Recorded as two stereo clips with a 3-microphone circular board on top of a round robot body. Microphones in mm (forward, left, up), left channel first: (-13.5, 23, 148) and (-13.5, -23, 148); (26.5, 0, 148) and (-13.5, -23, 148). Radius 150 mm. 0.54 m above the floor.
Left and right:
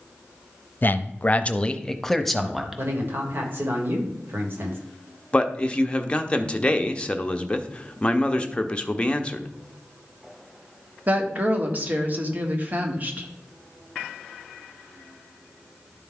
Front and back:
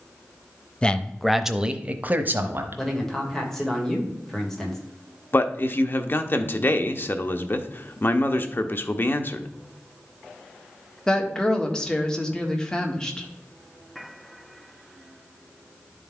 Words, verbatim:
Then, gradually, it cleared somewhat. Letting a top hat sit on you, for instance. But if you have got them today, said Elizabeth, my mother's purpose will be answered. That girl upstairs is nearly famished.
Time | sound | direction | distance
0.8 | a man speaking | 90° left | 0.9 m
2.8 | a man speaking | 50° right | 2 m
5.3 | a man speaking | 35° left | 1.0 m
11.1 | a woman speaking | 40° right | 1.7 m